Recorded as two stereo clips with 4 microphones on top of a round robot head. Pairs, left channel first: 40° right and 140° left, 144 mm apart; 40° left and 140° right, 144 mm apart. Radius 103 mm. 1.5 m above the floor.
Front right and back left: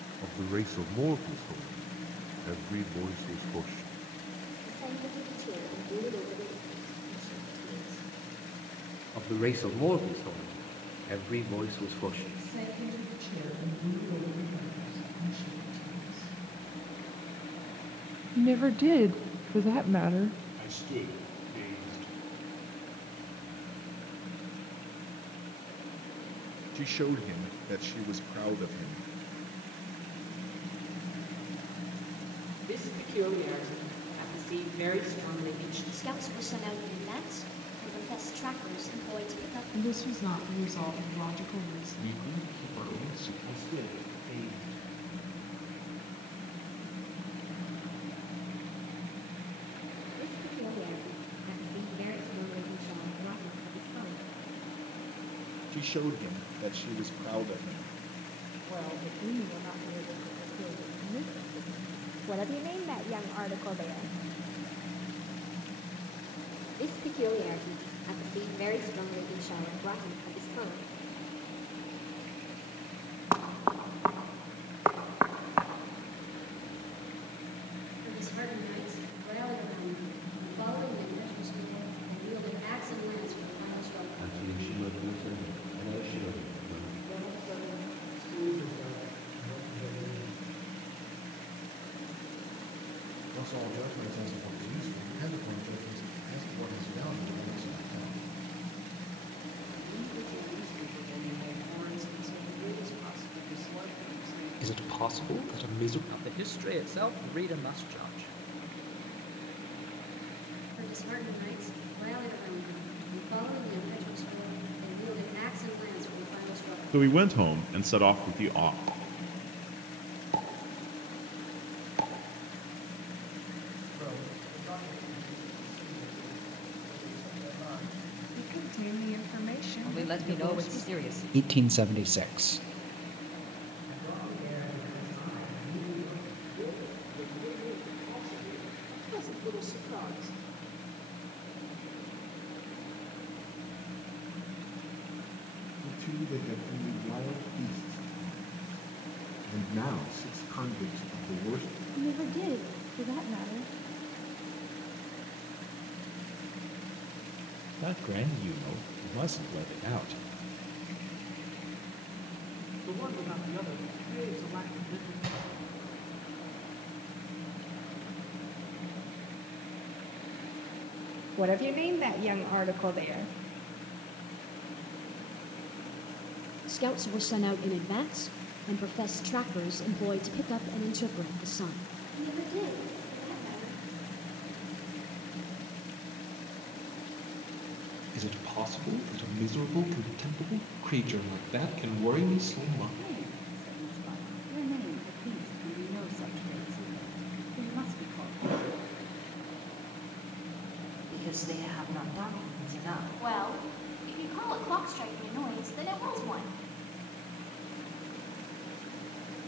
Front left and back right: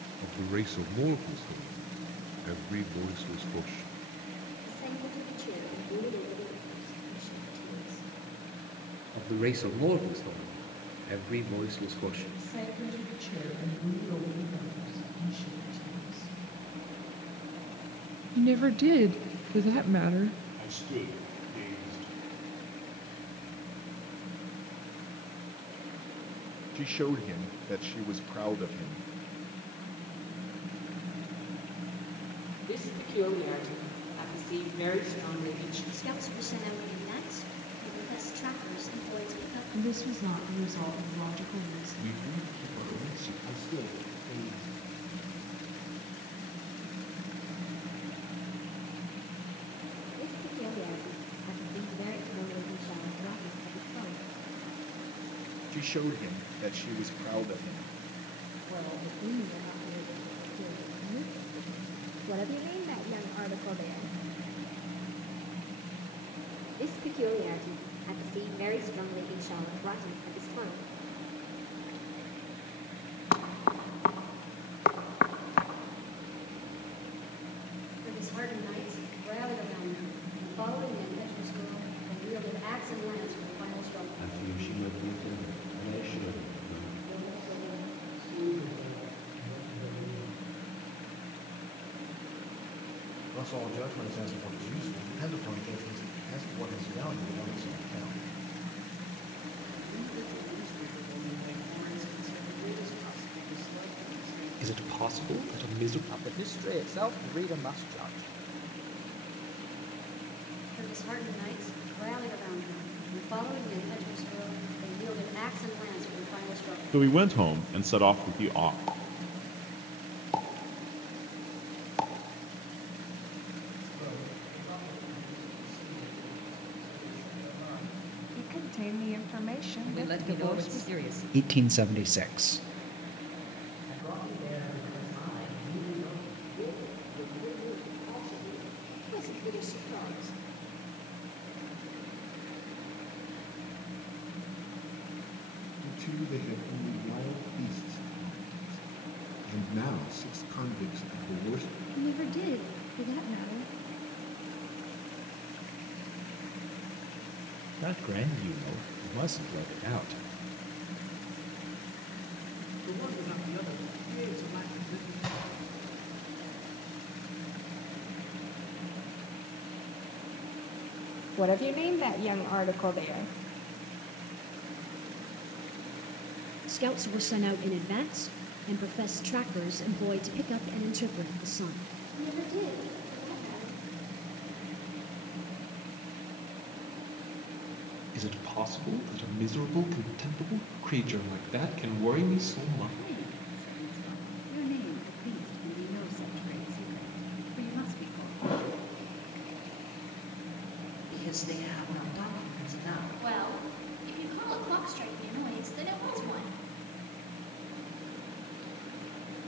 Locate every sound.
0.2 s a man speaking: 150° right, 0.7 m
4.7 s a woman speaking: 70° left, 5.5 m
9.2 s a man speaking: 120° right, 1.5 m
12.3 s a woman speaking: 135° left, 8.5 m
18.4 s a woman speaking: 140° right, 0.5 m
20.6 s a man speaking: straight behind, 4.5 m
26.8 s a man speaking: 140° left, 0.7 m
32.7 s a woman speaking: 100° left, 6.5 m
35.9 s a woman speaking: 50° left, 3.5 m
39.7 s a woman speaking: 105° right, 2.5 m
42.0 s a man speaking: 100° right, 2 m
43.4 s a man speaking: 105° left, 2 m
50.2 s a woman speaking: 105° left, 2 m
55.7 s a man speaking: 165° right, 1.3 m
58.6 s a woman speaking: 145° right, 2.5 m
62.3 s a woman speaking: 140° right, 1.0 m
66.8 s a woman speaking: 95° right, 1.3 m
73.3 s knocking: 65° left, 1.3 m
78.0 s a woman speaking: 145° left, 8.5 m
84.2 s a man speaking: 80° left, 4.5 m
87.0 s a man speaking: 135° right, 7 m
93.3 s a man speaking: 130° left, 7 m
99.8 s a man speaking: 155° right, 3.5 m
104.6 s a man speaking: 100° right, 1.3 m
106.1 s a man speaking: 155° left, 0.7 m
110.8 s a woman speaking: 125° left, 3.5 m
116.9 s a man speaking: 170° left, 0.6 m
118.9 s a pop: 130° left, 1.7 m
123.8 s a man speaking: 145° right, 7.5 m
128.3 s a woman speaking: 50° right, 1.1 m
129.8 s a man speaking: 130° right, 1.5 m
131.3 s a man speaking: 170° right, 0.8 m
133.9 s a man speaking: 160° left, 6 m
136.5 s a man speaking: 100° left, 6.5 m
138.9 s a woman speaking: 75° left, 5.5 m
145.8 s a man speaking: 35° left, 2.5 m
151.9 s a woman speaking: 60° left, 2.0 m
157.8 s a man speaking: 175° right, 0.9 m
162.8 s a man speaking: 60° left, 3 m
165.2 s a gunshot: 130° left, 10 m
171.4 s a woman speaking: 95° left, 1.8 m
176.7 s a woman speaking: 100° right, 0.9 m
182.1 s a woman speaking: 170° right, 6.5 m
188.2 s a man speaking: 175° right, 2.5 m
193.0 s a woman speaking: 65° left, 3 m
198.4 s a thud: 100° left, 4.5 m
201.1 s a woman speaking: 60° left, 3.5 m
203.2 s a woman speaking: 115° right, 3.5 m